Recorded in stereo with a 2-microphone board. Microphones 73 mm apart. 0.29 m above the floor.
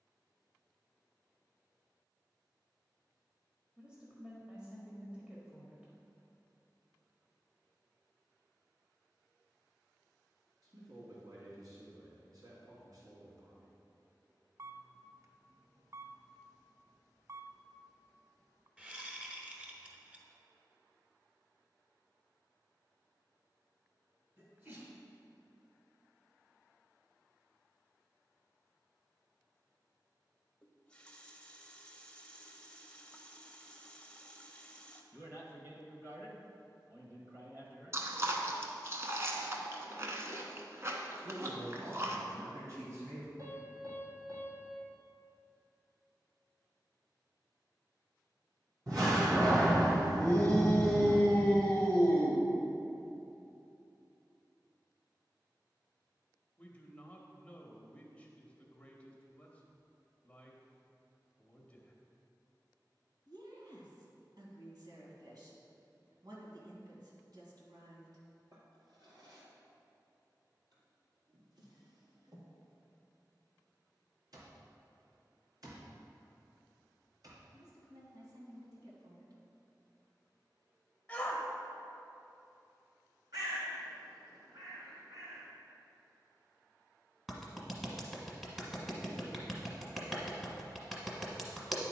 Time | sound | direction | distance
3.8 | a woman speaking | 15° right (ahead or behind) | 1.2 m
10.6 | a man speaking | 55° right (ahead or behind) | 2.5 m
14.6 | a camera shutter | 50° right (ahead or behind) | 0.6 m
18.8 | a whoosh | 15° right (ahead or behind) | 1.1 m
24.4 | a sneeze | 35° right (ahead or behind) | 2.5 m
30.6 | a running tap | 15° left (ahead or behind) | 0.6 m
35.1 | a man speaking | 35° right (ahead or behind) | 1.2 m
37.9 | chewing | 40° right (ahead or behind) | 0.8 m
41.2 | a man speaking | 45° right (ahead or behind) | 2.0 m
43.4 | a piano | 45° right (ahead or behind) | 2.5 m
48.9 | a door slam | 65° right (ahead or behind) | 2 m
50.2 | a shout | 15° left (ahead or behind) | 1.5 m
56.6 | a man speaking | 20° left (ahead or behind) | 0.9 m
63.3 | a woman speaking | 60° right (ahead or behind) | 2 m
68.5 | a drawer | 60° right (ahead or behind) | 2 m
74.3 | an alarm clock | 60° right (ahead or behind) | 1.9 m
77.5 | a woman speaking | 60° right (ahead or behind) | 1.9 m
81.1 | a shout | 20° left (ahead or behind) | 1.1 m
83.3 | a bird | 60° right (ahead or behind) | 2.5 m
87.3 | a clap | 5° right (ahead or behind) | 1.4 m